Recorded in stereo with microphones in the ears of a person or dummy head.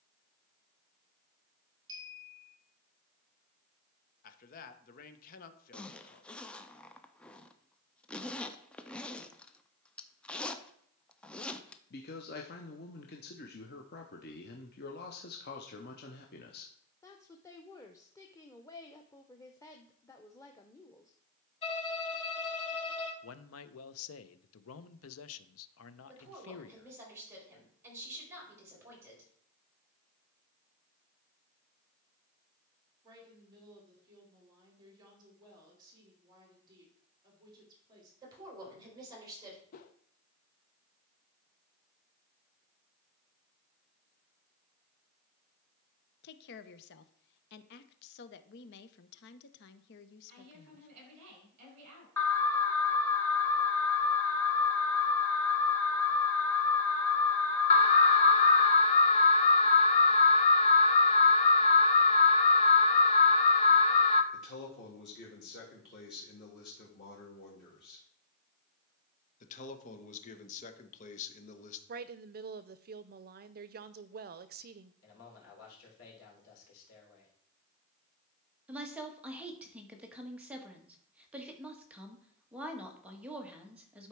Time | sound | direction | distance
1.9 | a clink | 25° right (ahead or behind) | 3 m
4.2 | a man speaking | 50° left (ahead or behind) | 1.0 m
5.7 | a zipper | 5° left (ahead or behind) | 0.6 m
11.9 | a man speaking | 50° left (ahead or behind) | 0.8 m
17.0 | a woman speaking | 15° left (ahead or behind) | 0.7 m
21.6 | a violin | 35° left (ahead or behind) | 1.7 m
23.2 | a man speaking | 80° left | 0.7 m
26.1 | a woman speaking | 10° right (ahead or behind) | 4.5 m
33.0 | a woman speaking | 20° right (ahead or behind) | 3.5 m
38.2 | a woman speaking | 20° right (ahead or behind) | 4.5 m
39.7 | a whoosh | 45° left (ahead or behind) | 0.7 m
46.2 | a woman speaking | 60° left (ahead or behind) | 0.8 m
50.3 | a woman speaking | 40° right (ahead or behind) | 6 m
52.2 | an alarm | 15° left (ahead or behind) | 2.5 m
57.7 | an alarm | 35° left (ahead or behind) | 0.8 m
64.3 | a man speaking | 55° left (ahead or behind) | 2 m
69.4 | a man speaking | 45° left (ahead or behind) | 1.2 m
71.9 | a woman speaking | 50° right (ahead or behind) | 0.5 m
75.0 | a man speaking | 80° left | 3.5 m
78.7 | a woman speaking | 5° right (ahead or behind) | 1.5 m